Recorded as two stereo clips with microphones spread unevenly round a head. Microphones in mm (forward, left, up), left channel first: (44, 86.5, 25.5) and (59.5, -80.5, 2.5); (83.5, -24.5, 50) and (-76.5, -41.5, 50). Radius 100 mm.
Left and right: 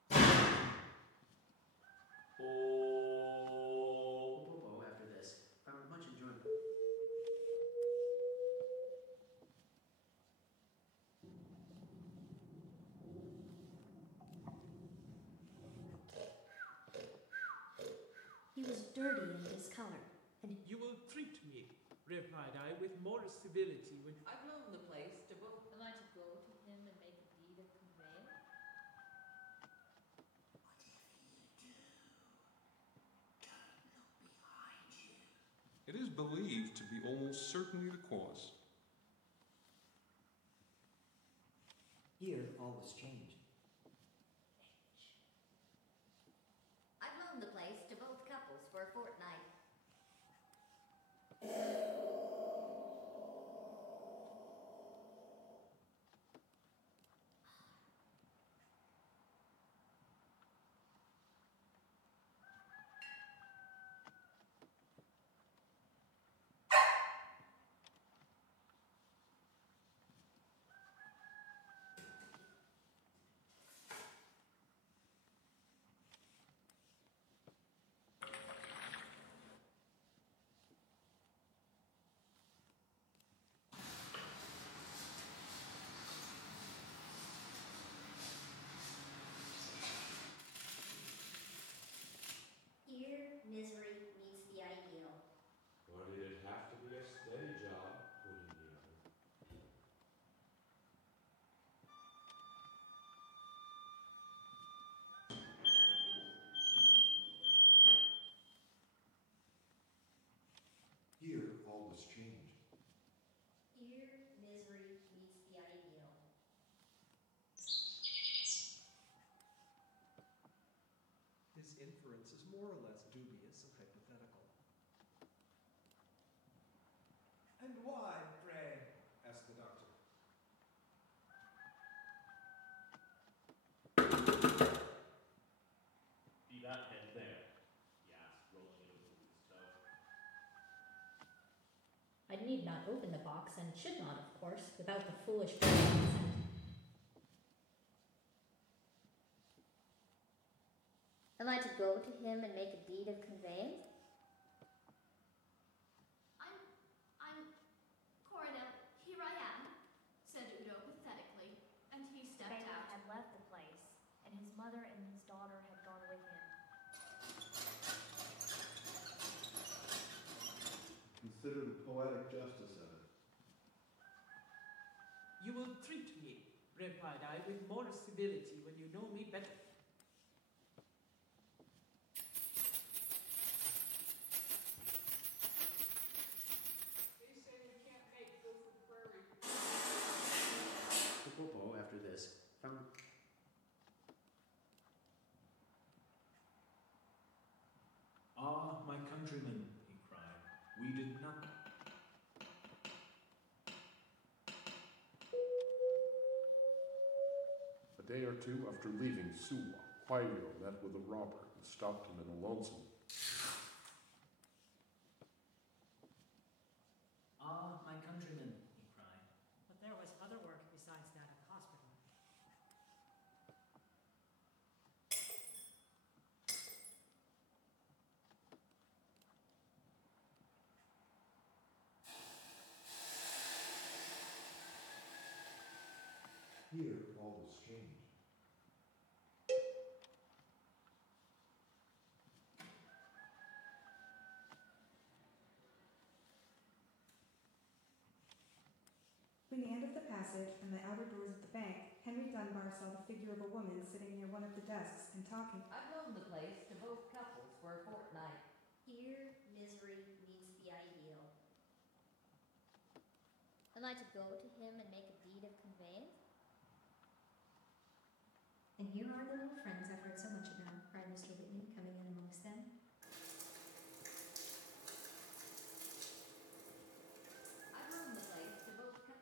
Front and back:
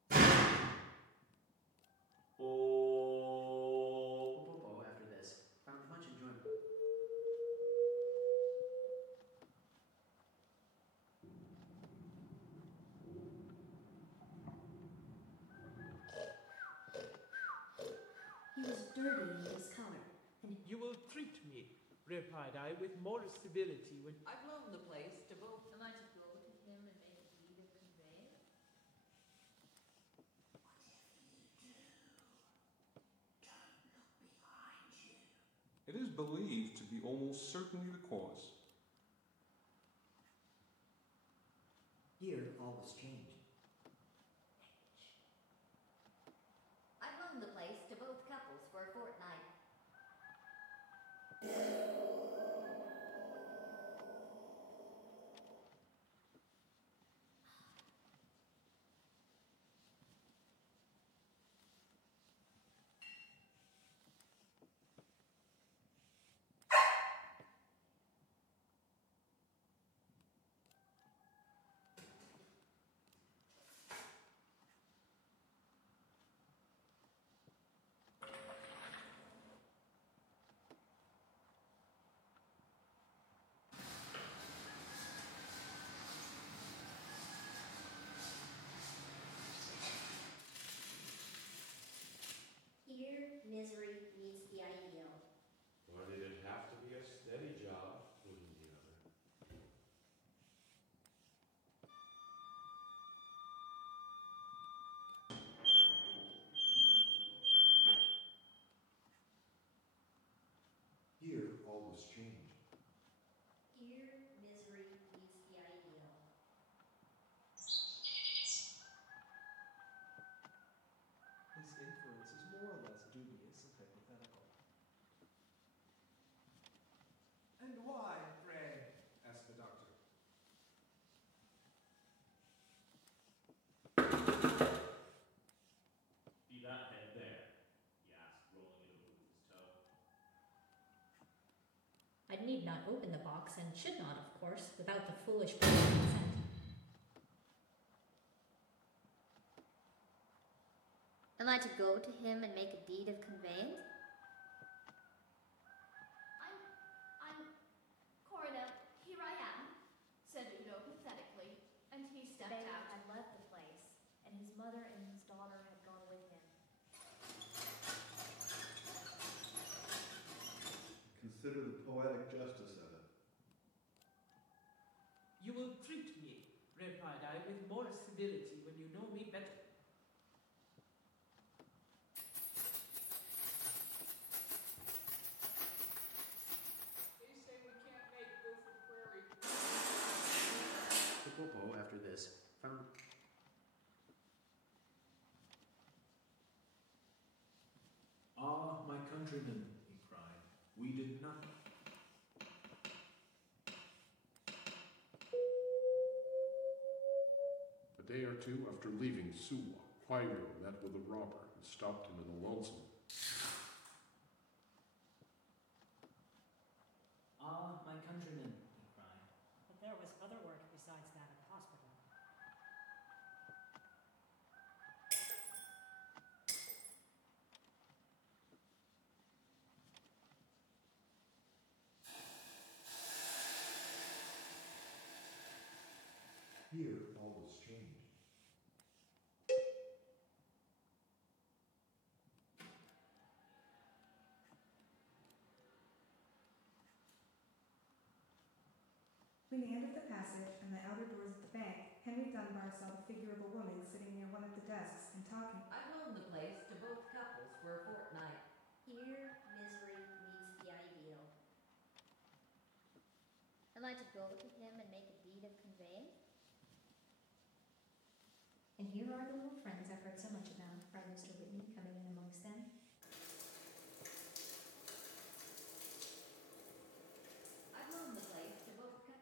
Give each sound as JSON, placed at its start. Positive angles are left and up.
{"t": 0.1, "sound": "a door slam", "azimuth_deg": 145, "distance_m": 1.0}
{"t": 2.4, "sound": "singing", "azimuth_deg": 80, "distance_m": 5.0}
{"t": 4.3, "sound": "a man speaking", "azimuth_deg": 110, "distance_m": 2.5}
{"t": 6.5, "sound": "an alarm", "azimuth_deg": 55, "distance_m": 5.5}
{"t": 11.2, "sound": "breathing", "azimuth_deg": -10, "distance_m": 0.8}
{"t": 16.1, "sound": "snoring", "azimuth_deg": -60, "distance_m": 0.8}
{"t": 18.6, "sound": "a woman speaking", "azimuth_deg": 5, "distance_m": 1.1}
{"t": 20.6, "sound": "a woman speaking", "azimuth_deg": -75, "distance_m": 0.6}
{"t": 24.2, "sound": "a woman speaking", "azimuth_deg": -40, "distance_m": 1.1}
{"t": 25.7, "sound": "a woman speaking", "azimuth_deg": 45, "distance_m": 2.5}
{"t": 30.6, "sound": "whispering", "azimuth_deg": 105, "distance_m": 0.5}
{"t": 35.9, "sound": "a man speaking", "azimuth_deg": 80, "distance_m": 0.8}
{"t": 42.2, "sound": "a man speaking", "azimuth_deg": 35, "distance_m": 1.9}
{"t": 44.6, "sound": "whispering", "azimuth_deg": -15, "distance_m": 0.7}
{"t": 47.0, "sound": "a woman speaking", "azimuth_deg": 80, "distance_m": 1.7}
{"t": 51.4, "sound": "an explosion", "azimuth_deg": 155, "distance_m": 2.0}
{"t": 57.4, "sound": "whispering", "azimuth_deg": 135, "distance_m": 5.5}
{"t": 63.0, "sound": "a clink", "azimuth_deg": 75, "distance_m": 1.6}
{"t": 66.7, "sound": "a dog barking", "azimuth_deg": -45, "distance_m": 1.1}
{"t": 72.0, "sound": "a drawer", "azimuth_deg": 100, "distance_m": 3.0}
{"t": 78.2, "sound": "a splash", "azimuth_deg": 80, "distance_m": 0.6}
{"t": 83.7, "sound": "footsteps", "azimuth_deg": 55, "distance_m": 3.5}
{"t": 90.4, "sound": "crumpling", "azimuth_deg": 15, "distance_m": 2.0}
{"t": 92.9, "sound": "a woman speaking", "azimuth_deg": 90, "distance_m": 5.5}
{"t": 95.9, "sound": "a man speaking", "azimuth_deg": 155, "distance_m": 5.5}
{"t": 99.5, "sound": "a cupboard door", "azimuth_deg": 140, "distance_m": 3.0}
{"t": 101.9, "sound": "a flute", "azimuth_deg": 60, "distance_m": 4.0}
{"t": 105.3, "sound": "a fire alarm", "azimuth_deg": 95, "distance_m": 2.0}
{"t": 111.2, "sound": "a man speaking", "azimuth_deg": 60, "distance_m": 3.0}
{"t": 113.7, "sound": "a woman speaking", "azimuth_deg": 140, "distance_m": 5.5}
{"t": 117.6, "sound": "a bird", "azimuth_deg": 85, "distance_m": 4.0}
{"t": 121.5, "sound": "a man speaking", "azimuth_deg": 75, "distance_m": 1.4}
{"t": 127.6, "sound": "a man speaking", "azimuth_deg": 55, "distance_m": 3.5}
{"t": 134.0, "sound": "knocking", "azimuth_deg": 110, "distance_m": 0.5}
{"t": 136.5, "sound": "a man speaking", "azimuth_deg": 20, "distance_m": 2.5}
{"t": 142.3, "sound": "a woman speaking", "azimuth_deg": -175, "distance_m": 0.8}
{"t": 145.6, "sound": "a door slam", "azimuth_deg": 145, "distance_m": 1.7}
{"t": 151.4, "sound": "a woman speaking", "azimuth_deg": 175, "distance_m": 0.6}
{"t": 156.4, "sound": "a woman speaking", "azimuth_deg": 105, "distance_m": 2.0}
{"t": 162.4, "sound": "a woman speaking", "azimuth_deg": 10, "distance_m": 1.9}
{"t": 166.9, "sound": "cutlery clinking", "azimuth_deg": -45, "distance_m": 0.7}
{"t": 171.1, "sound": "a man speaking", "azimuth_deg": 165, "distance_m": 3.0}
{"t": 175.4, "sound": "a woman speaking", "azimuth_deg": 20, "distance_m": 2.0}
{"t": 182.2, "sound": "keys jangling", "azimuth_deg": -55, "distance_m": 0.6}
{"t": 187.2, "sound": "a woman speaking", "azimuth_deg": 65, "distance_m": 5.0}
{"t": 189.4, "sound": "a baby crying", "azimuth_deg": 155, "distance_m": 4.0}
{"t": 191.2, "sound": "a man speaking", "azimuth_deg": 150, "distance_m": 0.9}
{"t": 192.9, "sound": "a finger snap", "azimuth_deg": 95, "distance_m": 1.3}
{"t": 198.4, "sound": "a man speaking", "azimuth_deg": 55, "distance_m": 2.5}
{"t": 201.4, "sound": "tapping", "azimuth_deg": 155, "distance_m": 1.2}
{"t": 205.3, "sound": "an alarm", "azimuth_deg": 85, "distance_m": 1.4}
{"t": 208.0, "sound": "a man speaking", "azimuth_deg": -10, "distance_m": 1.2}
{"t": 213.1, "sound": "crushing", "azimuth_deg": 70, "distance_m": 4.0}
{"t": 217.4, "sound": "a man speaking", "azimuth_deg": 65, "distance_m": 3.0}
{"t": 219.7, "sound": "a man speaking", "azimuth_deg": 125, "distance_m": 1.1}
{"t": 225.1, "sound": "breaking glass", "azimuth_deg": 175, "distance_m": 1.2}
{"t": 232.0, "sound": "a hiss", "azimuth_deg": 145, "distance_m": 4.0}
{"t": 236.7, "sound": "a man speaking", "azimuth_deg": 165, "distance_m": 1.3}
{"t": 239.5, "sound": "a cowbell", "azimuth_deg": -30, "distance_m": 1.0}
{"t": 242.6, "sound": "a microwave", "azimuth_deg": 25, "distance_m": 2.5}
{"t": 249.5, "sound": "a woman speaking", "azimuth_deg": 35, "distance_m": 1.4}
{"t": 255.7, "sound": "a woman speaking", "azimuth_deg": 180, "distance_m": 1.1}
{"t": 258.9, "sound": "a woman speaking", "azimuth_deg": 100, "distance_m": 2.5}
{"t": 263.8, "sound": "a woman speaking", "azimuth_deg": 105, "distance_m": 0.6}
{"t": 268.8, "sound": "a woman speaking", "azimuth_deg": 90, "distance_m": 1.9}
{"t": 273.0, "sound": "dripping", "azimuth_deg": -15, "distance_m": 1.9}
{"t": 277.7, "sound": "a woman speaking", "azimuth_deg": 125, "distance_m": 1.3}